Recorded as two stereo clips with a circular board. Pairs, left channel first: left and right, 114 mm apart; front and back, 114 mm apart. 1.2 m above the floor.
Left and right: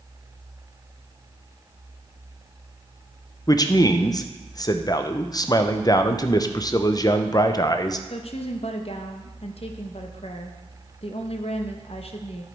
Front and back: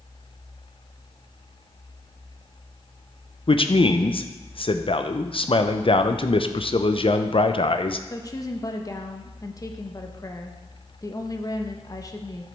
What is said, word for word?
"Which means," said Baloo, smiling down into Miss Priscilla's young bright eyes, "" So choosing but a gown, and taking but a prayer, The only raiment I should need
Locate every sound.
3.5 s a man speaking: 35° left, 0.6 m
8.1 s a woman speaking: 60° left, 1.0 m